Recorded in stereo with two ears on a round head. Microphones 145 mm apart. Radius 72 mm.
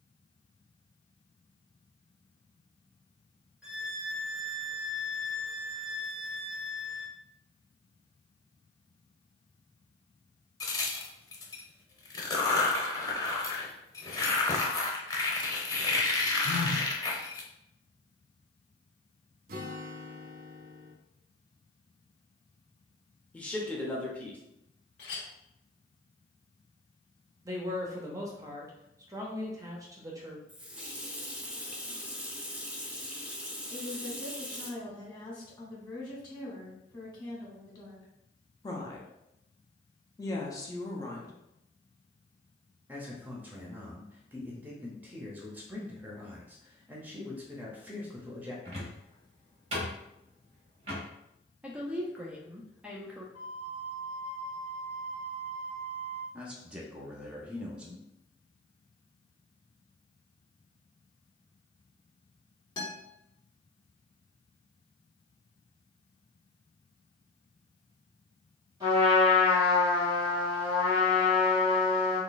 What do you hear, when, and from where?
3.6 s a violin: 5° right (ahead or behind), 1.2 m
10.6 s a crack: 20° left (ahead or behind), 0.6 m
16.4 s a phone buzzing: 40° right (ahead or behind), 1.9 m
19.5 s a guitar: 60° right (ahead or behind), 0.6 m
23.3 s a man speaking: 10° left (ahead or behind), 0.8 m
25.0 s a clink: 70° left (ahead or behind), 0.9 m
27.4 s a man speaking: 20° right (ahead or behind), 0.7 m
30.5 s a running tap: 5° right (ahead or behind), 0.6 m
33.7 s a woman speaking: 25° left (ahead or behind), 1.6 m
38.6 s a woman speaking: 20° left (ahead or behind), 0.7 m
42.9 s a man speaking: 10° right (ahead or behind), 0.8 m
48.6 s a cupboard door: 40° right (ahead or behind), 1.6 m
51.6 s a woman speaking: 5° right (ahead or behind), 0.6 m
53.3 s a flute: 40° left (ahead or behind), 0.9 m
56.3 s a man speaking: 5° right (ahead or behind), 0.8 m
62.8 s a guitar: 25° left (ahead or behind), 1.2 m
68.8 s a trumpet: 25° right (ahead or behind), 1.8 m